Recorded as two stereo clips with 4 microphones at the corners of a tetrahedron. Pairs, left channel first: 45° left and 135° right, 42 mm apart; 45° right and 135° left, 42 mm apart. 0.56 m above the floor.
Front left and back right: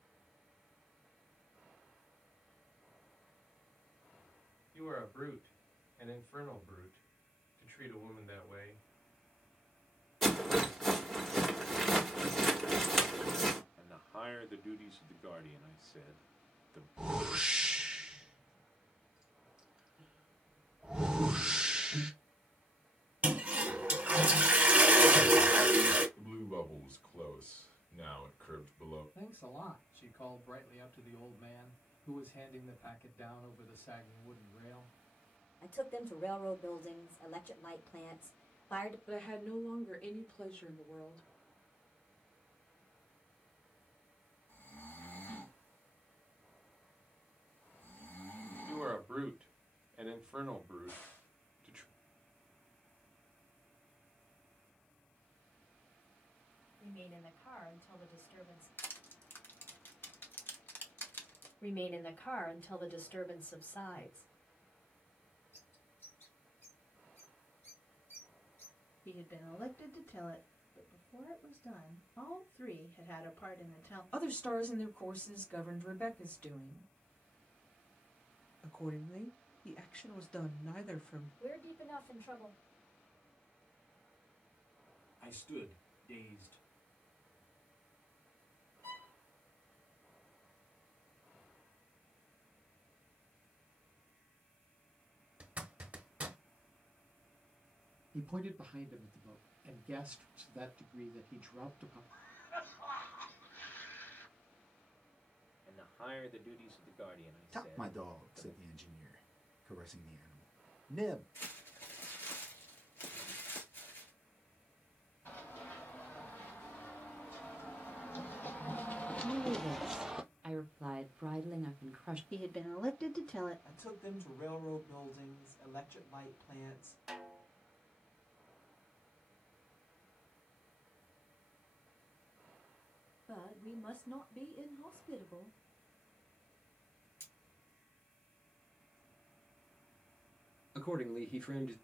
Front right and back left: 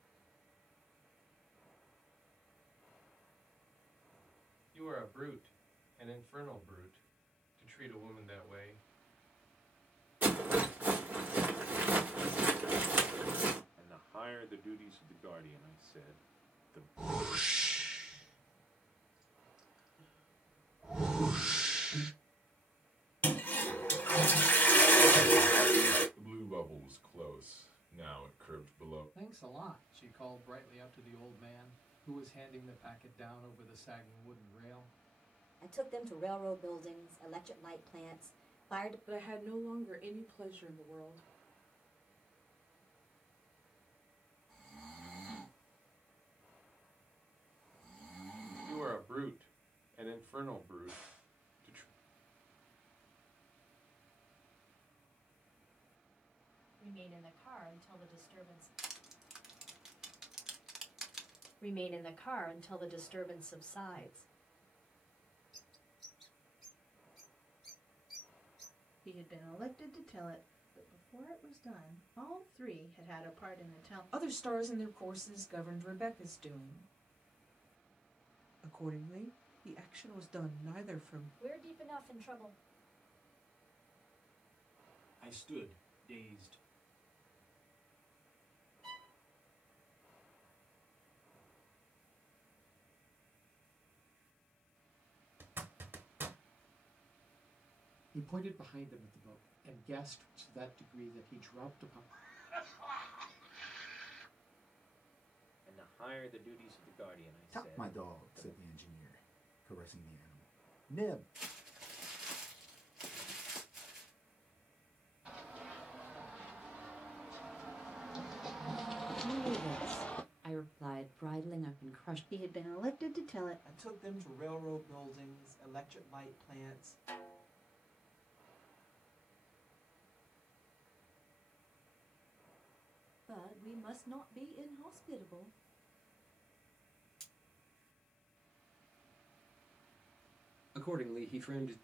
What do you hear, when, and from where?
4.7 s a man speaking: 65° left, 3.5 m
10.2 s a rattle: 125° left, 1.2 m
13.8 s a man speaking: 125° left, 0.7 m
17.0 s a whoosh: 175° right, 0.8 m
23.2 s a toilet flushing: 85° right, 0.8 m
26.2 s a man speaking: 90° left, 1.7 m
29.1 s a man speaking: 55° left, 3.5 m
35.6 s a woman speaking: 30° left, 1.4 m
39.1 s a woman speaking: 105° left, 1.3 m
44.5 s snoring: 55° left, 3 m
48.7 s a man speaking: 165° left, 1.0 m
50.9 s a crack: 75° left, 2.5 m
56.8 s a woman speaking: 60° left, 3.5 m
58.8 s crushing: 55° left, 0.8 m
61.6 s a woman speaking: 15° left, 1.4 m
65.5 s a bird: 50° left, 3 m
69.0 s a woman speaking: 40° left, 3.5 m
74.1 s a woman speaking: 55° left, 1.6 m
78.6 s a woman speaking: 85° left, 0.7 m
81.4 s a woman speaking: 50° left, 2.5 m
85.2 s a man speaking: 70° left, 3.5 m
88.8 s a violin: 35° left, 2.5 m
95.4 s a zipper: 165° left, 0.9 m
98.1 s a man speaking: 150° right, 1.2 m
102.1 s a cough: 60° left, 3.5 m
105.7 s a man speaking: 55° left, 1.1 m
107.5 s a man speaking: 35° right, 1.0 m
111.3 s crumpling: 55° left, 2.0 m
115.2 s running footsteps: 70° left, 3 m; by 120.2 s 80° right, 0.6 m
119.2 s a woman speaking: 125° right, 0.6 m
122.3 s a woman speaking: 10° left, 0.7 m
123.7 s a woman speaking: 45° left, 3.5 m
127.1 s a snare drum: 55° right, 0.9 m
133.3 s a woman speaking: 60° left, 1.1 m
137.2 s cutlery clinking: 35° left, 2 m
140.8 s a man speaking: 70° left, 0.9 m